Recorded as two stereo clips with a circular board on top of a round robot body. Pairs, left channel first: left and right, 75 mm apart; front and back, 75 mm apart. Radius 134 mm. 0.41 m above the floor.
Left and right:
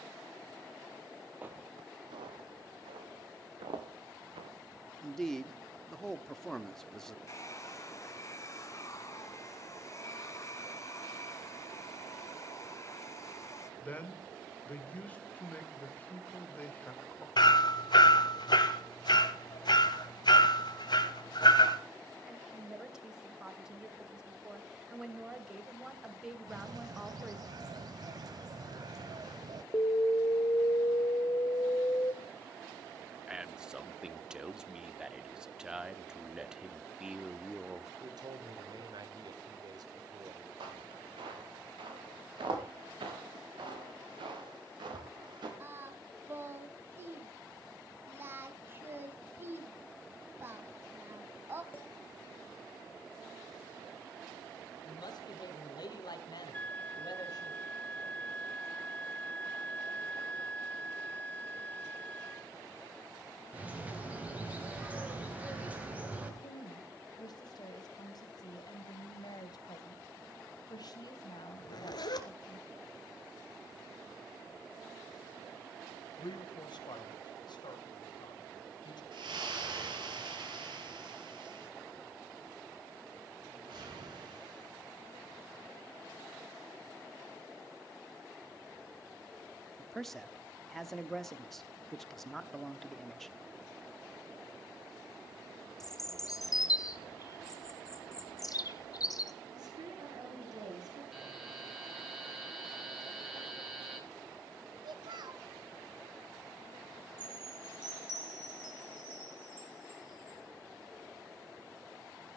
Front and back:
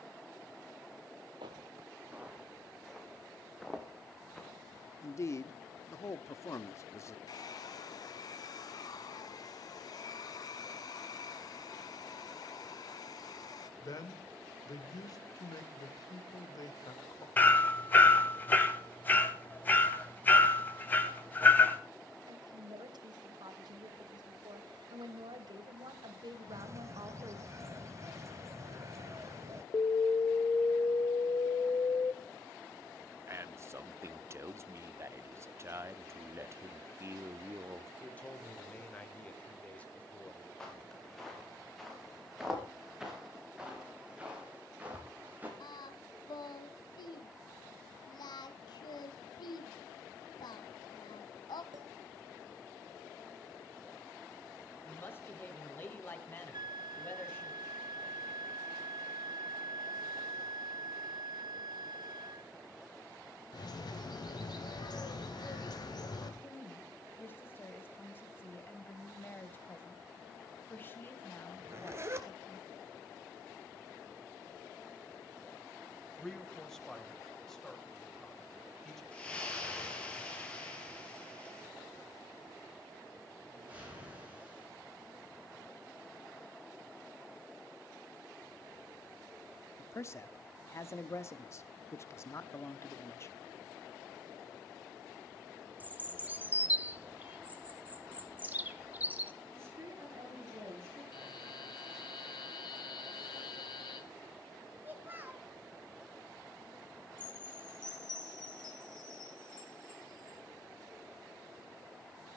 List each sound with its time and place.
1.4 s footsteps: 160° right, 0.6 m; by 4.5 s 85° right, 3 m
5.0 s a man speaking: 10° left, 1.0 m
7.3 s a hair dryer: 40° left, 1.3 m
13.8 s a man speaking: 20° left, 1.8 m
17.4 s hammering: 65° left, 2.0 m
22.3 s a woman speaking: 170° right, 2.5 m
26.5 s a bird: 125° right, 0.6 m
29.7 s an alarm: 55° left, 0.7 m
33.3 s a man speaking: 165° right, 1.0 m
38.0 s a man speaking: 70° right, 2 m
40.6 s footsteps: 85° right, 6 m; by 45.5 s 110° right, 5.5 m
45.6 s singing: 25° right, 1.4 m
51.7 s a clink: 160° left, 2.5 m
54.9 s a woman speaking: 60° left, 4 m
56.5 s a flute: 160° left, 0.7 m
63.5 s a bird: 20° right, 4 m
66.4 s a woman speaking: 60° left, 2.5 m
71.6 s a zipper: 125° left, 1.2 m
76.2 s a man speaking: 85° left, 3.5 m
79.1 s a splash: 75° right, 5 m
83.5 s a whoosh: 110° right, 7.5 m
89.8 s a man speaking: 5° left, 1.1 m
95.8 s a bird: 115° left, 1.5 m
99.5 s a woman speaking: 120° right, 10 m
101.1 s a buzzer: 5° right, 6 m
104.8 s a child speaking: 115° right, 2 m
107.2 s a chime: 15° right, 7 m